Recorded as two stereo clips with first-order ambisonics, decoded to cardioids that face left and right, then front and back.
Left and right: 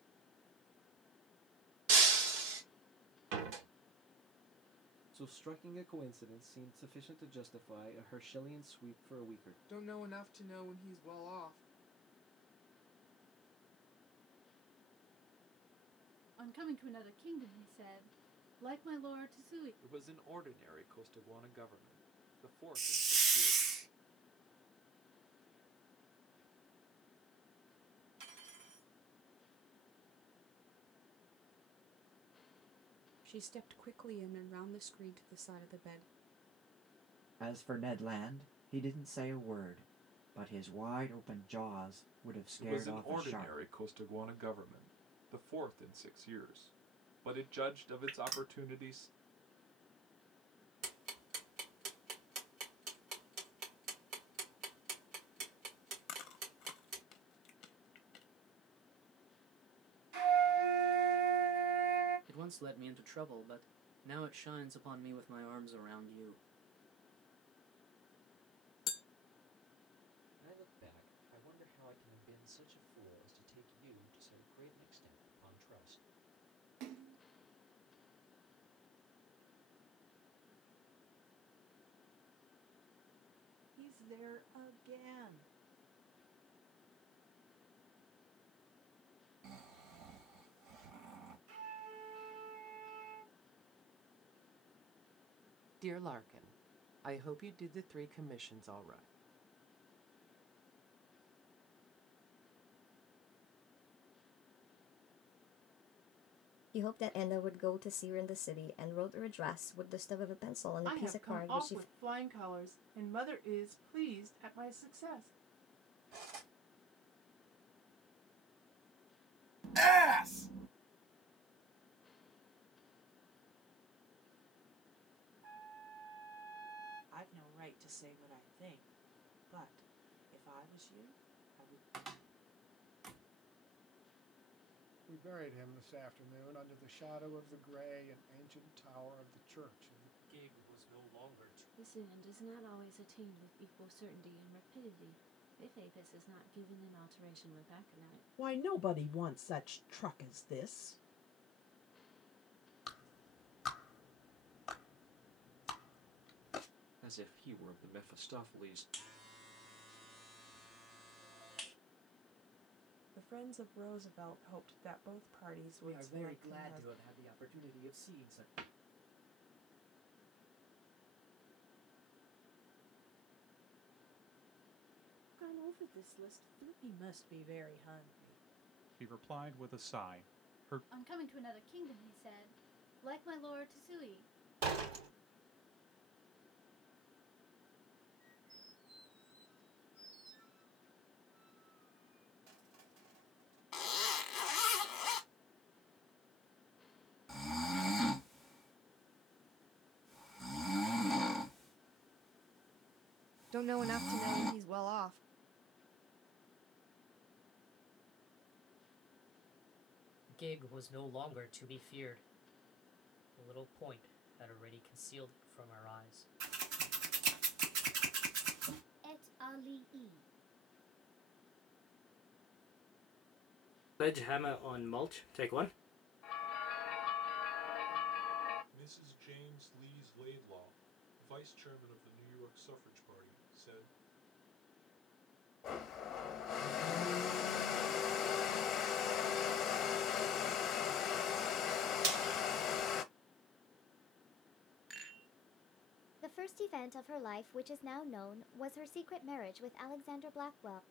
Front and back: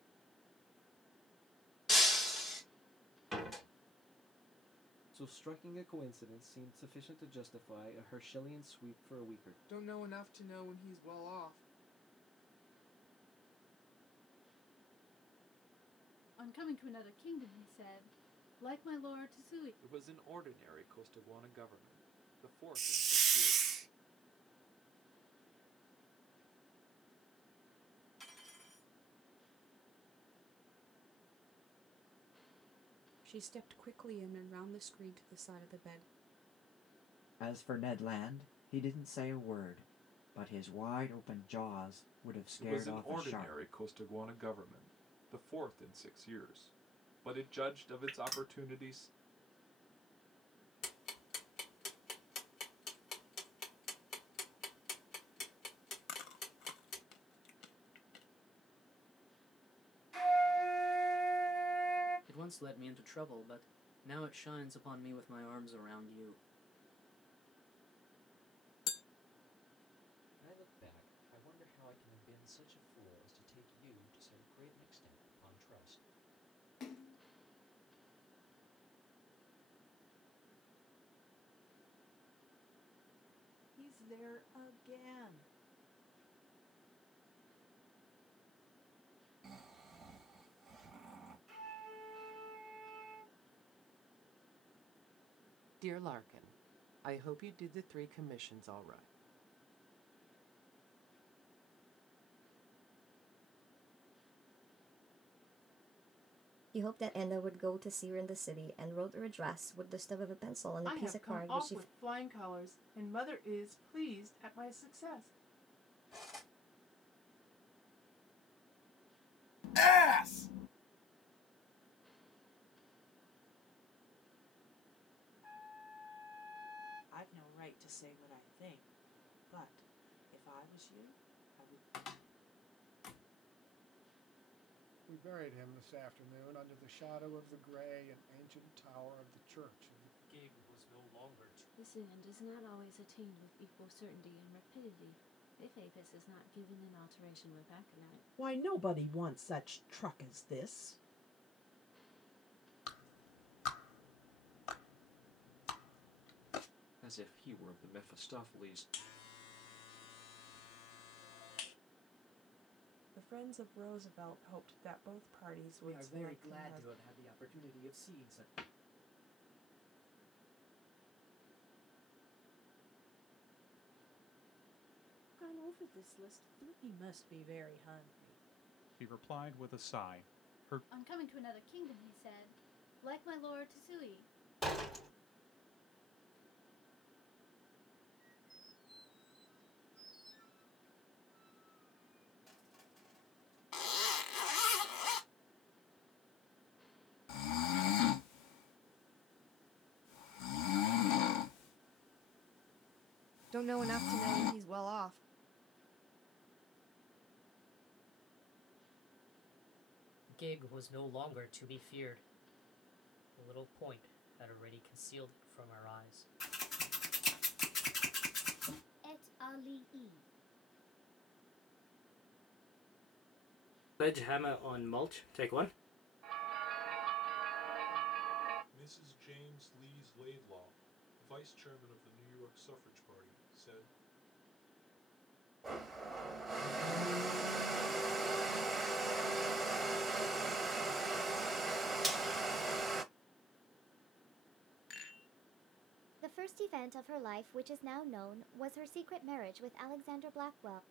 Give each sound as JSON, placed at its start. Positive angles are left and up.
{"t": 1.9, "sound": "breaking glass", "azimuth_deg": -70, "distance_m": 1.8}
{"t": 3.3, "sound": "a door slam", "azimuth_deg": -85, "distance_m": 1.6}
{"t": 5.1, "sound": "a man speaking", "azimuth_deg": -75, "distance_m": 0.9}
{"t": 9.7, "sound": "a woman speaking", "azimuth_deg": 20, "distance_m": 1.2}
{"t": 16.4, "sound": "a woman speaking", "azimuth_deg": -50, "distance_m": 1.6}
{"t": 19.8, "sound": "a man speaking", "azimuth_deg": -150, "distance_m": 0.8}
{"t": 22.8, "sound": "a hiss", "azimuth_deg": -135, "distance_m": 0.7}
{"t": 28.2, "sound": "cutlery clinking", "azimuth_deg": -85, "distance_m": 2.0}
{"t": 33.2, "sound": "a woman speaking", "azimuth_deg": -125, "distance_m": 0.9}
{"t": 37.4, "sound": "a man speaking", "azimuth_deg": -25, "distance_m": 0.9}
{"t": 42.6, "sound": "a man speaking", "azimuth_deg": -100, "distance_m": 1.5}
{"t": 48.1, "sound": "dripping", "azimuth_deg": -100, "distance_m": 1.1}
{"t": 50.8, "sound": "ticking", "azimuth_deg": -50, "distance_m": 2.0}
{"t": 56.1, "sound": "chewing", "azimuth_deg": 45, "distance_m": 0.9}
{"t": 60.1, "sound": "a flute", "azimuth_deg": -85, "distance_m": 2.5}
{"t": 62.3, "sound": "a man speaking", "azimuth_deg": -70, "distance_m": 1.2}
{"t": 68.9, "sound": "tapping", "azimuth_deg": 35, "distance_m": 0.8}
{"t": 70.4, "sound": "a man speaking", "azimuth_deg": -55, "distance_m": 3.0}
{"t": 76.8, "sound": "a splash", "azimuth_deg": -60, "distance_m": 0.6}
{"t": 83.8, "sound": "a woman speaking", "azimuth_deg": -70, "distance_m": 1.2}
{"t": 89.4, "sound": "snoring", "azimuth_deg": -110, "distance_m": 1.2}
{"t": 91.5, "sound": "a flute", "azimuth_deg": -100, "distance_m": 1.5}
{"t": 95.8, "sound": "a woman speaking", "azimuth_deg": -155, "distance_m": 0.6}
{"t": 106.7, "sound": "a woman speaking", "azimuth_deg": 105, "distance_m": 0.5}
{"t": 110.8, "sound": "a woman speaking", "azimuth_deg": -85, "distance_m": 1.6}
{"t": 116.1, "sound": "cutlery clinking", "azimuth_deg": -65, "distance_m": 2.5}
{"t": 119.6, "sound": "a shout", "azimuth_deg": -20, "distance_m": 1.7}
{"t": 125.4, "sound": "a trumpet", "azimuth_deg": -65, "distance_m": 3.0}
{"t": 127.1, "sound": "a woman speaking", "azimuth_deg": -35, "distance_m": 1.5}
{"t": 131.9, "sound": "a cupboard door", "azimuth_deg": -35, "distance_m": 0.6}
{"t": 135.1, "sound": "a man speaking", "azimuth_deg": -155, "distance_m": 0.8}
{"t": 140.2, "sound": "a man speaking", "azimuth_deg": -55, "distance_m": 3.0}
{"t": 141.8, "sound": "a woman speaking", "azimuth_deg": -40, "distance_m": 1.2}
{"t": 148.4, "sound": "a woman speaking", "azimuth_deg": 60, "distance_m": 0.7}
{"t": 152.9, "sound": "a clap", "azimuth_deg": 25, "distance_m": 1.3}
{"t": 157.0, "sound": "a man speaking", "azimuth_deg": -75, "distance_m": 2.0}
{"t": 158.9, "sound": "a buzzer", "azimuth_deg": -5, "distance_m": 0.9}
{"t": 163.2, "sound": "a woman speaking", "azimuth_deg": -135, "distance_m": 0.9}
{"t": 165.8, "sound": "a man speaking", "azimuth_deg": -100, "distance_m": 1.4}
{"t": 168.6, "sound": "a cupboard door", "azimuth_deg": -60, "distance_m": 1.1}
{"t": 175.4, "sound": "a woman speaking", "azimuth_deg": -95, "distance_m": 2.5}
{"t": 176.8, "sound": "a woman speaking", "azimuth_deg": -130, "distance_m": 0.8}
{"t": 179.0, "sound": "a man speaking", "azimuth_deg": -20, "distance_m": 0.6}
{"t": 180.9, "sound": "a woman speaking", "azimuth_deg": -10, "distance_m": 1.4}
{"t": 184.6, "sound": "a door slam", "azimuth_deg": -85, "distance_m": 2.5}
{"t": 188.2, "sound": "a squeak", "azimuth_deg": -80, "distance_m": 1.7}
{"t": 193.7, "sound": "a zipper", "azimuth_deg": 40, "distance_m": 1.2}
{"t": 197.3, "sound": "snoring", "azimuth_deg": -5, "distance_m": 0.8}
{"t": 203.5, "sound": "a woman speaking", "azimuth_deg": -110, "distance_m": 0.5}
{"t": 210.3, "sound": "a man speaking", "azimuth_deg": 30, "distance_m": 1.2}
{"t": 216.4, "sound": "scissors", "azimuth_deg": -65, "distance_m": 1.4}
{"t": 219.0, "sound": "a woman speaking", "azimuth_deg": -50, "distance_m": 1.1}
{"t": 224.0, "sound": "hammering", "azimuth_deg": 45, "distance_m": 1.2}
{"t": 226.2, "sound": "a bell", "azimuth_deg": 130, "distance_m": 0.6}
{"t": 228.7, "sound": "a man speaking", "azimuth_deg": -85, "distance_m": 2.5}
{"t": 235.6, "sound": "a blender", "azimuth_deg": 105, "distance_m": 0.8}
{"t": 242.0, "sound": "frying", "azimuth_deg": -90, "distance_m": 1.7}
{"t": 244.9, "sound": "a rattle", "azimuth_deg": -25, "distance_m": 0.9}
{"t": 246.2, "sound": "a woman speaking", "azimuth_deg": 150, "distance_m": 0.5}